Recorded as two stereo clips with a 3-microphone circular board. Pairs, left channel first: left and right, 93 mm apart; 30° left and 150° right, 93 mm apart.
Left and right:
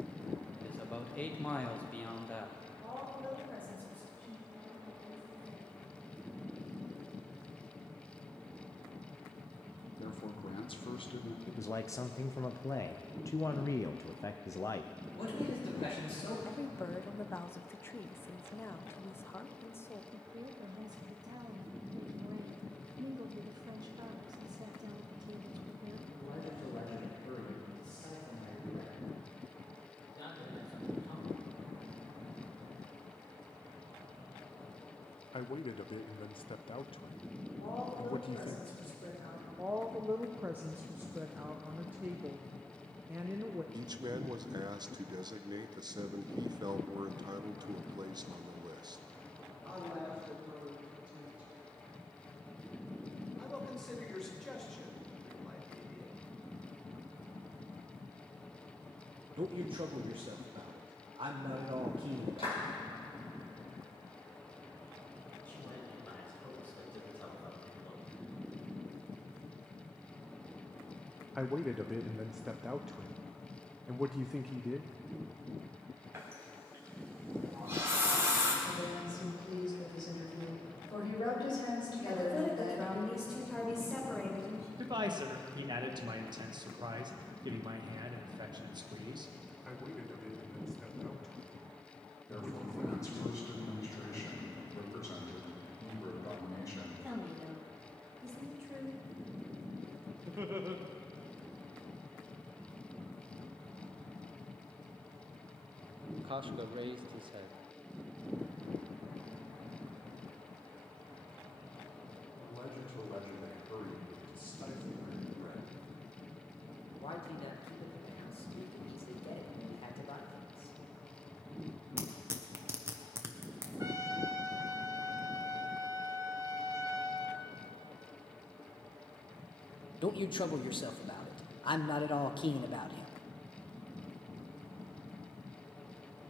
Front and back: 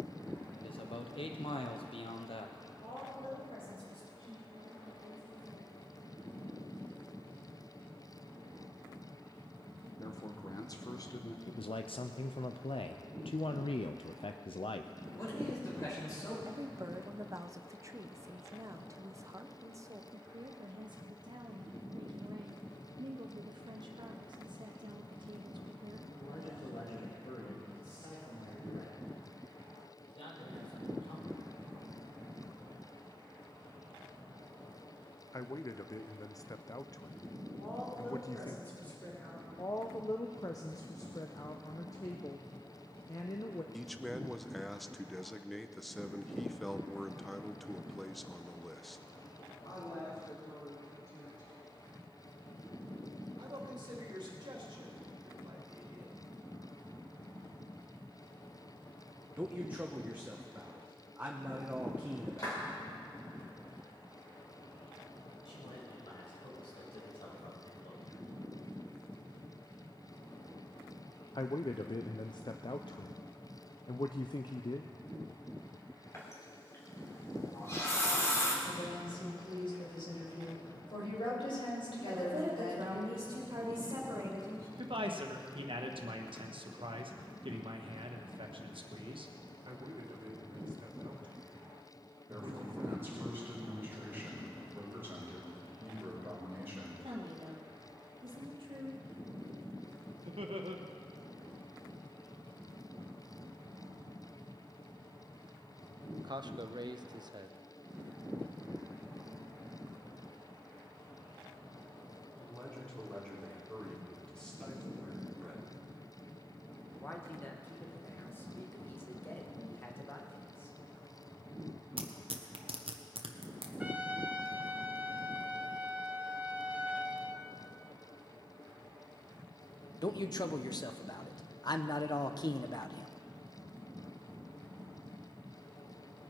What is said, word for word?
It is about eight miles beyond that. All the presents. Therefore, Grant's first adventure. It was like something from a play, too unreal to affect his life. What made his depression so? Every bird on the boughs of the tree sings now to his heart and soul. The great events of the town making way, mingled with the French barks and sat down at the tables prepared. Legend to legend of bird, stifle my regret. Dante has some tongue. I waited a bit and then stepped out to it. And what do you think? All the little presents were spread out on a table, and in a way. Each man was asked to designate the seven he felt were entitled to a place on the list. I laughed at her contempt. I will consider your suggestion, my lady. Don't you trouble yourself about it. I'm not at all keen about it. I waited a bit and then stepped out to him. And what do you think he did? Everyone seemed pleased with his interview, for he rubbed his hands together and then found these two parties separated. Goodbye, sir, he added to my intense surprise, giving my hand an affectionate squeeze. I waited a bit and then stepped out to him. Therefore, France's first administration represented Negro domination. Tell me, though, is that true? Kashka raised his head. Legend to legend they hurried with stifling regret. Why did that keep it in the house? We could easily get it when we had to buy things. Don't you trouble yourself about it. I'm not at all keen about him.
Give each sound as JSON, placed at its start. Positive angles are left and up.
{"t": 0.5, "sound": "a man speaking", "azimuth_deg": 15, "distance_m": 1.0}
{"t": 2.8, "sound": "a woman speaking", "azimuth_deg": 20, "distance_m": 6.0}
{"t": 4.2, "sound": "a woman speaking", "azimuth_deg": 25, "distance_m": 5.0}
{"t": 10.0, "sound": "a man speaking", "azimuth_deg": 75, "distance_m": 1.0}
{"t": 11.4, "sound": "a man speaking", "azimuth_deg": 35, "distance_m": 0.5}
{"t": 15.2, "sound": "a man speaking", "azimuth_deg": 80, "distance_m": 6.0}
{"t": 16.4, "sound": "a woman speaking", "azimuth_deg": 155, "distance_m": 0.8}
{"t": 20.1, "sound": "a woman speaking", "azimuth_deg": -125, "distance_m": 0.7}
{"t": 26.1, "sound": "a man speaking", "azimuth_deg": 50, "distance_m": 3.0}
{"t": 30.1, "sound": "a man speaking", "azimuth_deg": 45, "distance_m": 5.5}
{"t": 35.3, "sound": "a man speaking", "azimuth_deg": 75, "distance_m": 0.5}
{"t": 37.6, "sound": "a woman speaking", "azimuth_deg": 100, "distance_m": 6.0}
{"t": 39.6, "sound": "a woman speaking", "azimuth_deg": -20, "distance_m": 0.8}
{"t": 43.7, "sound": "a man speaking", "azimuth_deg": -60, "distance_m": 0.7}
{"t": 49.6, "sound": "a woman speaking", "azimuth_deg": -5, "distance_m": 4.0}
{"t": 53.4, "sound": "a man speaking", "azimuth_deg": 175, "distance_m": 3.5}
{"t": 59.4, "sound": "a man speaking", "azimuth_deg": -80, "distance_m": 1.0}
{"t": 62.4, "sound": "a clap", "azimuth_deg": 75, "distance_m": 6.5}
{"t": 65.5, "sound": "a man speaking", "azimuth_deg": 25, "distance_m": 6.0}
{"t": 71.3, "sound": "a man speaking", "azimuth_deg": -5, "distance_m": 0.5}
{"t": 76.1, "sound": "a running tap", "azimuth_deg": -30, "distance_m": 3.0}
{"t": 78.6, "sound": "a woman speaking", "azimuth_deg": 55, "distance_m": 6.5}
{"t": 82.0, "sound": "a woman speaking", "azimuth_deg": -175, "distance_m": 2.5}
{"t": 84.8, "sound": "a man speaking", "azimuth_deg": -130, "distance_m": 1.4}
{"t": 89.6, "sound": "a man speaking", "azimuth_deg": 180, "distance_m": 3.0}
{"t": 92.3, "sound": "a man speaking", "azimuth_deg": 145, "distance_m": 4.5}
{"t": 97.0, "sound": "a woman speaking", "azimuth_deg": 180, "distance_m": 1.9}
{"t": 100.2, "sound": "laughter", "azimuth_deg": -150, "distance_m": 1.5}
{"t": 106.1, "sound": "a man speaking", "azimuth_deg": -110, "distance_m": 0.7}
{"t": 112.3, "sound": "a man speaking", "azimuth_deg": 110, "distance_m": 4.0}
{"t": 117.0, "sound": "a man speaking", "azimuth_deg": 95, "distance_m": 1.8}
{"t": 122.0, "sound": "tearing paper", "azimuth_deg": -155, "distance_m": 1.0}
{"t": 123.8, "sound": "a trumpet", "azimuth_deg": -90, "distance_m": 0.8}
{"t": 130.0, "sound": "a man speaking", "azimuth_deg": 70, "distance_m": 0.7}